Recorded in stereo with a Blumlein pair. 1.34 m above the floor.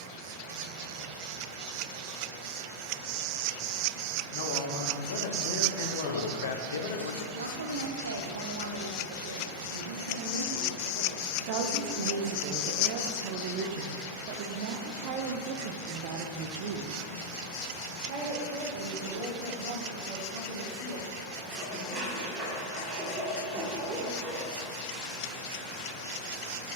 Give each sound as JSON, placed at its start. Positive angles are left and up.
{"t": 4.3, "sound": "a man speaking", "azimuth_deg": 60, "distance_m": 1.0}
{"t": 6.0, "sound": "a man speaking", "azimuth_deg": 65, "distance_m": 0.6}
{"t": 7.3, "sound": "a woman speaking", "azimuth_deg": -70, "distance_m": 0.8}
{"t": 11.5, "sound": "a woman speaking", "azimuth_deg": -50, "distance_m": 0.7}
{"t": 18.1, "sound": "a woman speaking", "azimuth_deg": -65, "distance_m": 1.6}
{"t": 21.5, "sound": "dishes clattering", "azimuth_deg": -20, "distance_m": 2.0}